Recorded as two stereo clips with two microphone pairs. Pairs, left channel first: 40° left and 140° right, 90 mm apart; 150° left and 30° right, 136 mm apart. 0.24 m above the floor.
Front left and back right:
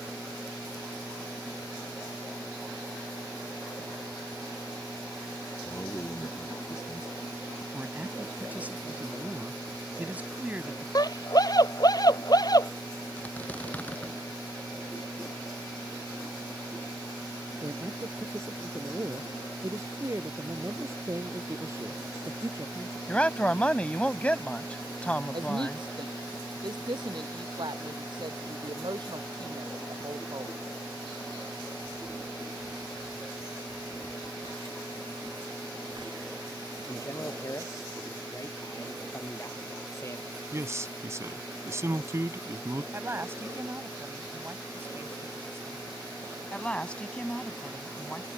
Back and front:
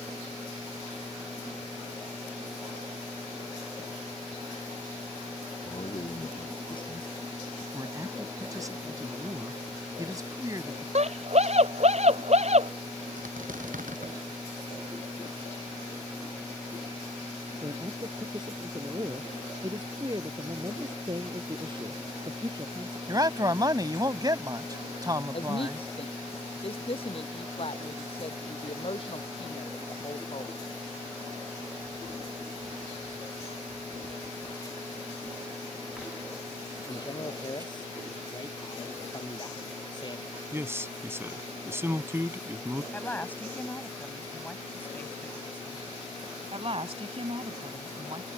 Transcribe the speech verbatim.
For an active participant in the war, it is clear that the For an active participant in the war, it is clear that the momentous thing is the issue. The future consequences. You're after our money, you won't get much, Tom replied. This dissonant E-flat may be said to be the emotional keynote of the whole poem. In general terms, right eye coming back, saying, "Yes," he said. "The similitude is most..." At last, he came out of them and wiped his face with his hand. At last, he came out of them and wiped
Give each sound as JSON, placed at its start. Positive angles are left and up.
{"t": 5.7, "sound": "a man speaking", "azimuth_deg": 100}
{"t": 7.7, "sound": "a man speaking", "azimuth_deg": -75}
{"t": 10.9, "sound": "a scream", "azimuth_deg": 0}
{"t": 13.2, "sound": "a squeak", "azimuth_deg": -30}
{"t": 17.6, "sound": "a man speaking", "azimuth_deg": -85}
{"t": 23.1, "sound": "a man speaking", "azimuth_deg": -20}
{"t": 25.3, "sound": "a woman speaking", "azimuth_deg": -165}
{"t": 31.8, "sound": "a bird", "azimuth_deg": -60}
{"t": 34.4, "sound": "footsteps", "azimuth_deg": -155}
{"t": 36.9, "sound": "a man speaking", "azimuth_deg": 95}
{"t": 40.5, "sound": "a man speaking", "azimuth_deg": -95}
{"t": 42.9, "sound": "a woman speaking", "azimuth_deg": -150}
{"t": 46.5, "sound": "a woman speaking", "azimuth_deg": -30}